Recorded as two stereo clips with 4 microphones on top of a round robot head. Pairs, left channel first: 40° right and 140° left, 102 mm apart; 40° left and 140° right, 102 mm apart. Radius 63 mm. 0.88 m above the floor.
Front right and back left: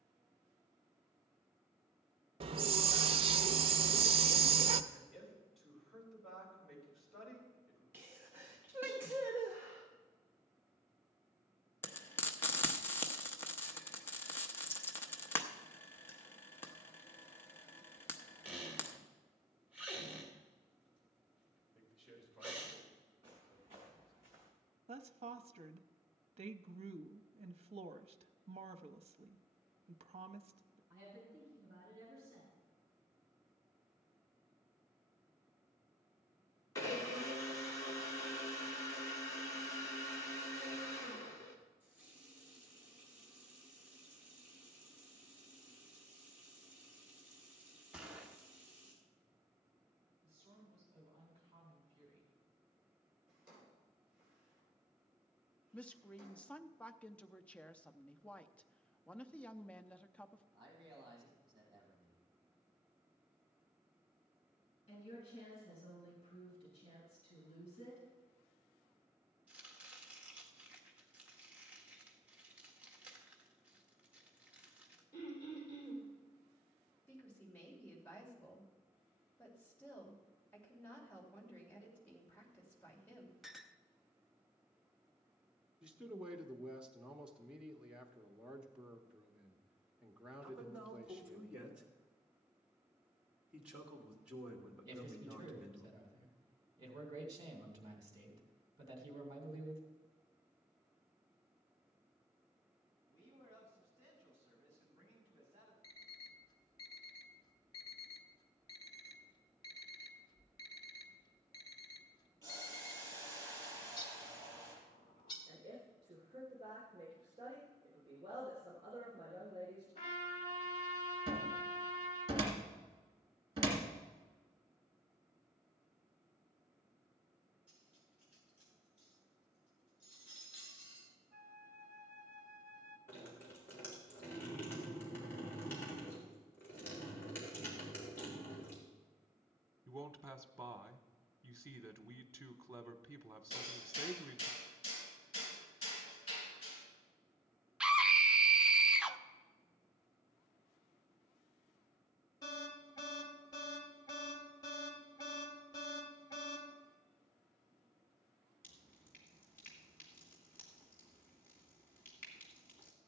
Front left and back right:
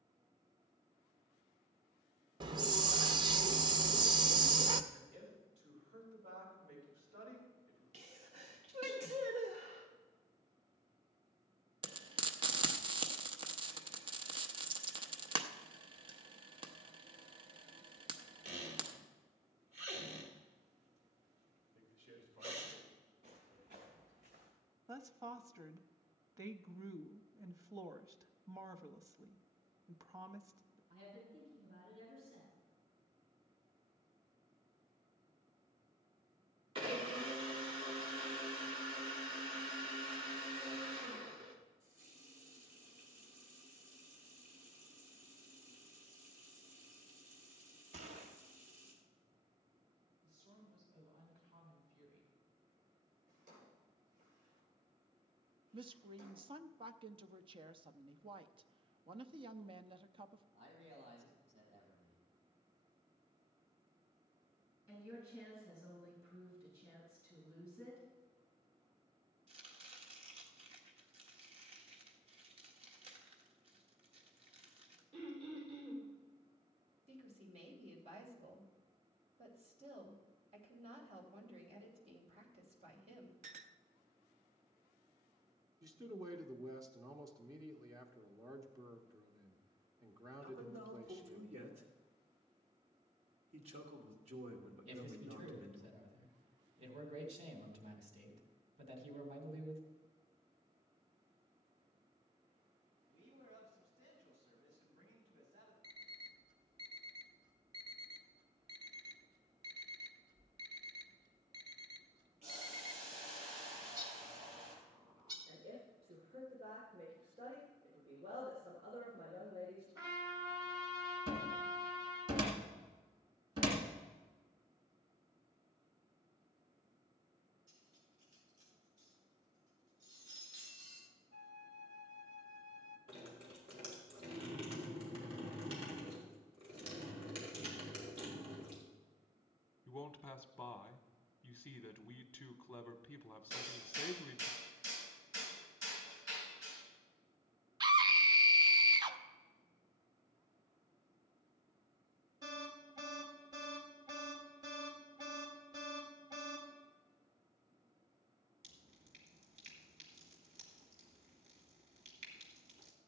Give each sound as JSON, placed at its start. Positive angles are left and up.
{"t": 2.4, "sound": "a hiss", "azimuth_deg": 175, "distance_m": 0.6}
{"t": 4.9, "sound": "a woman speaking", "azimuth_deg": -130, "distance_m": 5.0}
{"t": 7.9, "sound": "a sneeze", "azimuth_deg": -150, "distance_m": 1.1}
{"t": 11.8, "sound": "frying", "azimuth_deg": -110, "distance_m": 0.8}
{"t": 18.4, "sound": "a squeak", "azimuth_deg": -140, "distance_m": 2.5}
{"t": 21.7, "sound": "a man speaking", "azimuth_deg": -130, "distance_m": 4.0}
{"t": 23.2, "sound": "footsteps", "azimuth_deg": -160, "distance_m": 4.0}
{"t": 24.9, "sound": "a woman speaking", "azimuth_deg": 160, "distance_m": 0.8}
{"t": 30.9, "sound": "a woman speaking", "azimuth_deg": -155, "distance_m": 7.0}
{"t": 36.8, "sound": "a blender", "azimuth_deg": -100, "distance_m": 1.8}
{"t": 41.8, "sound": "a running tap", "azimuth_deg": -145, "distance_m": 3.0}
{"t": 47.9, "sound": "a gunshot", "azimuth_deg": -140, "distance_m": 1.2}
{"t": 50.2, "sound": "a woman speaking", "azimuth_deg": -160, "distance_m": 3.0}
{"t": 53.3, "sound": "a drawer", "azimuth_deg": -140, "distance_m": 5.5}
{"t": 55.7, "sound": "a woman speaking", "azimuth_deg": -115, "distance_m": 0.6}
{"t": 60.5, "sound": "a man speaking", "azimuth_deg": -170, "distance_m": 5.0}
{"t": 64.9, "sound": "a woman speaking", "azimuth_deg": -75, "distance_m": 5.5}
{"t": 69.5, "sound": "chopping", "azimuth_deg": -145, "distance_m": 1.6}
{"t": 75.1, "sound": "throat clearing", "azimuth_deg": -100, "distance_m": 6.0}
{"t": 77.1, "sound": "a woman speaking", "azimuth_deg": -115, "distance_m": 3.0}
{"t": 83.4, "sound": "a clink", "azimuth_deg": -130, "distance_m": 0.6}
{"t": 85.8, "sound": "a man speaking", "azimuth_deg": -145, "distance_m": 1.1}
{"t": 90.4, "sound": "a man speaking", "azimuth_deg": -140, "distance_m": 2.0}
{"t": 94.8, "sound": "a man speaking", "azimuth_deg": -165, "distance_m": 2.5}
{"t": 103.1, "sound": "a man speaking", "azimuth_deg": -155, "distance_m": 5.5}
{"t": 105.8, "sound": "an alarm clock", "azimuth_deg": -90, "distance_m": 0.7}
{"t": 112.4, "sound": "boiling", "azimuth_deg": -165, "distance_m": 6.5}
{"t": 113.8, "sound": "a bird", "azimuth_deg": -90, "distance_m": 1.9}
{"t": 115.5, "sound": "a woman speaking", "azimuth_deg": -170, "distance_m": 3.5}
{"t": 120.0, "sound": "a trumpet", "azimuth_deg": -80, "distance_m": 3.0}
{"t": 121.3, "sound": "a cupboard door", "azimuth_deg": -175, "distance_m": 2.0}
{"t": 127.7, "sound": "cutlery clinking", "azimuth_deg": -140, "distance_m": 6.0}
{"t": 131.3, "sound": "a flute", "azimuth_deg": -150, "distance_m": 1.2}
{"t": 133.1, "sound": "dripping", "azimuth_deg": -110, "distance_m": 4.0}
{"t": 139.9, "sound": "a man speaking", "azimuth_deg": 100, "distance_m": 0.8}
{"t": 143.5, "sound": "hammering", "azimuth_deg": -75, "distance_m": 5.5}
{"t": 147.8, "sound": "a scream", "azimuth_deg": -140, "distance_m": 0.7}
{"t": 152.4, "sound": "an alarm", "azimuth_deg": -90, "distance_m": 1.9}
{"t": 158.6, "sound": "dripping", "azimuth_deg": -110, "distance_m": 2.5}